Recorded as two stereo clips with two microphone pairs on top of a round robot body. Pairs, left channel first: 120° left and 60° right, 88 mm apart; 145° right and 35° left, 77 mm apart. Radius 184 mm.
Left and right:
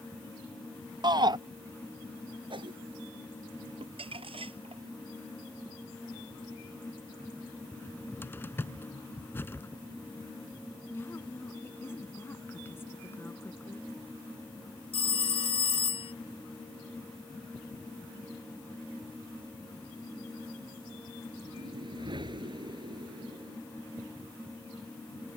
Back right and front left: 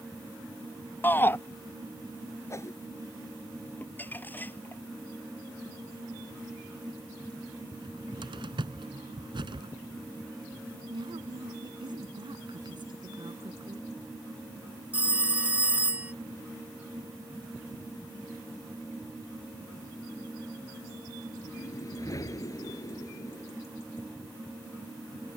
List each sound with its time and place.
1.0 s a shout: 85° right
2.5 s a whoosh: 85° right
3.8 s crumpling: 75° right
7.7 s a cupboard door: 55° left
10.9 s a woman speaking: 55° left
14.9 s a phone ringing: 110° left
21.5 s a whoosh: 95° right